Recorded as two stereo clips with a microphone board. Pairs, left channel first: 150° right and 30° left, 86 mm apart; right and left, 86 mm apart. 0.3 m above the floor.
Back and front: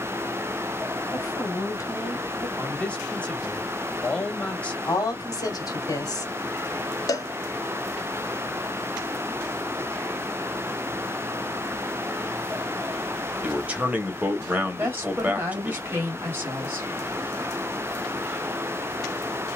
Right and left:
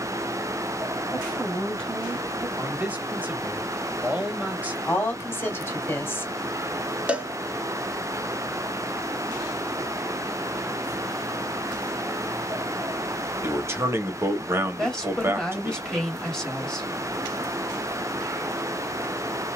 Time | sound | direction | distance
1.1 | a woman speaking | 160° right | 1.3 m
2.6 | a man speaking | 145° left | 1.2 m
4.9 | a woman speaking | 140° right | 1.4 m
7.1 | a cowbell | 165° left | 0.5 m
13.4 | a man speaking | 85° left | 1.0 m
14.8 | a woman speaking | 15° right | 1.6 m